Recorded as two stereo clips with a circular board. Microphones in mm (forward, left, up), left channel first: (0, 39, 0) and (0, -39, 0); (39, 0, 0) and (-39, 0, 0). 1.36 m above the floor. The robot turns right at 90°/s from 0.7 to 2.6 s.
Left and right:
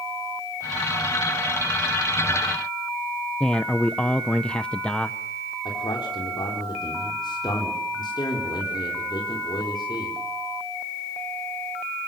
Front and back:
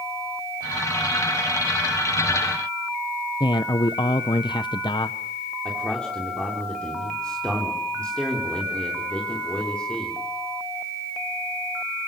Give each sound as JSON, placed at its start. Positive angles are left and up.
{"t": 3.4, "sound": "a man speaking", "azimuth_deg": 15, "distance_m": 0.7}
{"t": 5.7, "sound": "a man speaking", "azimuth_deg": 80, "distance_m": 4.0}